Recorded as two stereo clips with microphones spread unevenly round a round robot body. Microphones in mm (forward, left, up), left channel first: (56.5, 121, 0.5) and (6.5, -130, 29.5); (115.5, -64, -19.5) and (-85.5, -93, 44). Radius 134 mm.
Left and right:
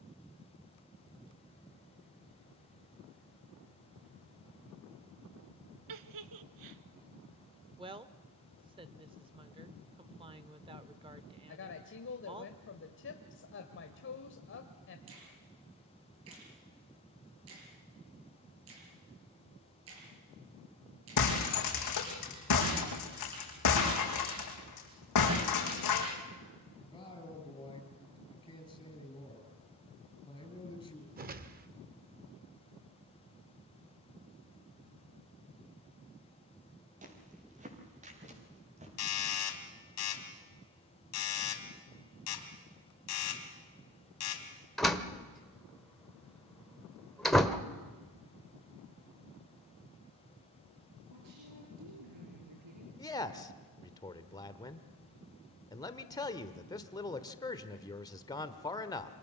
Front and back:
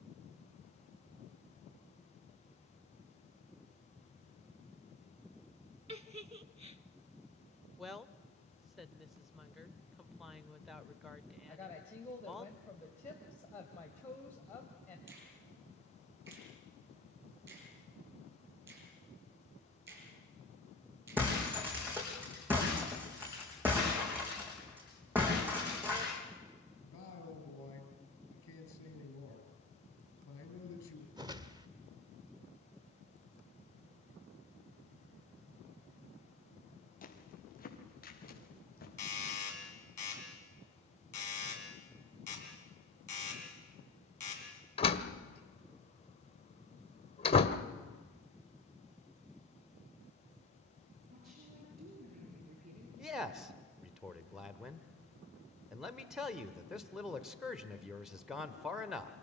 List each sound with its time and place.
5.9 s a giggle: 115° right, 0.9 m
7.8 s a woman speaking: 40° right, 1.0 m
11.5 s a woman speaking: 75° left, 1.5 m
15.1 s a finger snap: 140° right, 7.5 m
21.2 s breaking glass: 105° left, 5 m
26.8 s a man speaking: 5° left, 6 m
31.2 s a whoosh: 90° right, 1.1 m
37.0 s footsteps: 40° right, 5.5 m; by 38.9 s 35° right, 6.5 m
39.0 s a doorbell: 80° left, 3.5 m
44.8 s a door slam: 5° right, 1.3 m
51.1 s a woman speaking: 125° right, 6.5 m
53.0 s a man speaking: 55° left, 1.3 m